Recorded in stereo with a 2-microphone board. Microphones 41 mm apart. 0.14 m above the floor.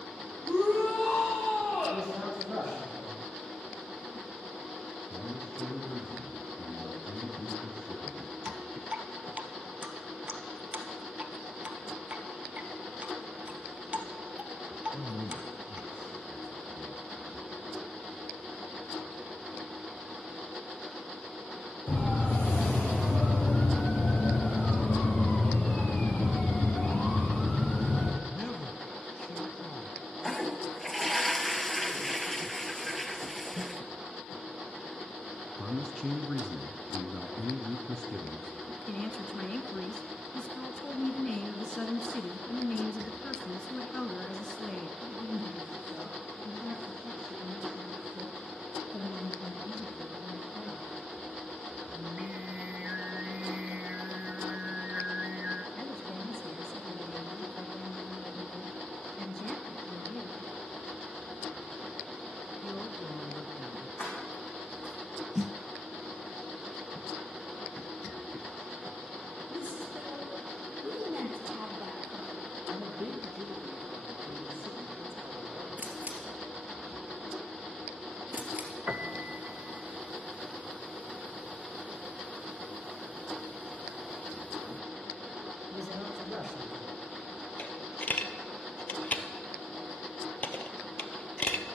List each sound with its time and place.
0.4 s a shout: 35° left (ahead or behind), 8.5 m
1.9 s a man speaking: 5° left (ahead or behind), 6.5 m
5.1 s a man speaking: 80° left, 8.5 m
8.4 s dripping: 30° right (ahead or behind), 1.5 m
14.9 s a man speaking: 25° left (ahead or behind), 1.3 m
21.9 s a siren: 70° left (ahead or behind), 5 m; by 28.1 s 35° left (ahead or behind), 4 m
28.2 s a man speaking: 30° left (ahead or behind), 1.4 m
30.2 s a toilet flushing: 10° left (ahead or behind), 1.0 m
35.6 s a man speaking: 10° left (ahead or behind), 1.7 m
38.9 s a woman speaking: 20° left (ahead or behind), 1.1 m
45.0 s a woman speaking: 50° left (ahead or behind), 3 m
51.9 s singing: 35° right (ahead or behind), 1.1 m
55.8 s a woman speaking: 20° left (ahead or behind), 2.5 m
62.6 s a woman speaking: 10° left (ahead or behind), 1.2 m
64.0 s keys jangling: 60° left (ahead or behind), 5 m
65.3 s a snare drum: 15° right (ahead or behind), 0.5 m
69.5 s a woman speaking: 25° right (ahead or behind), 5 m
72.7 s a woman speaking: 30° right (ahead or behind), 4 m
75.8 s a camera shutter: 40° right (ahead or behind), 2.5 m
78.9 s a piano: 40° right (ahead or behind), 0.7 m
85.7 s a man speaking: 10° right (ahead or behind), 2.5 m
87.6 s a dropped coin: 40° left (ahead or behind), 1.2 m